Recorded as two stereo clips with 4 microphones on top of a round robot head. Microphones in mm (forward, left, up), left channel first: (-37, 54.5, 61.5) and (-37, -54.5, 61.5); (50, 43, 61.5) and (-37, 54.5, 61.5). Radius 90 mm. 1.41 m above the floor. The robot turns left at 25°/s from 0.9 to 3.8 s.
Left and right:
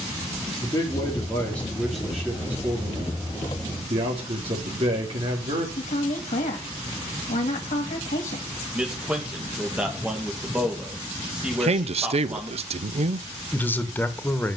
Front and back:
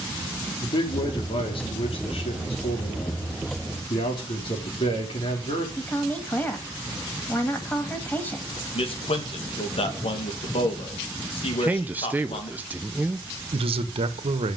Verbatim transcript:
The big way device to which the ship is sold from the outskirts of the bay can have very... You call me Clara. Why not call her Patient? Miss Quinton killed that one with the bolo. You came to stay with us, didn't you? It is a declaration.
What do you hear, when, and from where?
0.6 s a man speaking: 25° left, 4 m; by 5.7 s 45° right, 4 m
5.8 s a woman speaking: 60° left, 2.5 m
8.7 s a man speaking: 10° right, 2.5 m
11.5 s a man speaking: 115° right, 0.8 m
13.5 s a man speaking: 165° left, 1.5 m